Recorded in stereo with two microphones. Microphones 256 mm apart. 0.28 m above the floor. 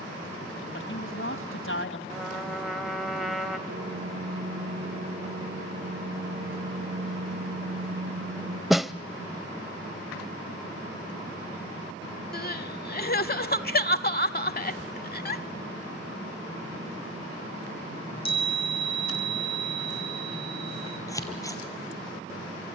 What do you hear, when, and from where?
0.7 s a man speaking: 55° left (ahead or behind), 1.9 m
2.1 s a trumpet: centre (ahead or behind), 1.7 m
3.7 s a piano: 80° right, 7 m
8.7 s a snare drum: centre (ahead or behind), 0.5 m
12.3 s crying: 40° left (ahead or behind), 0.7 m
17.9 s a chime: 20° left (ahead or behind), 5.5 m
21.1 s scissors: 15° left (ahead or behind), 2.5 m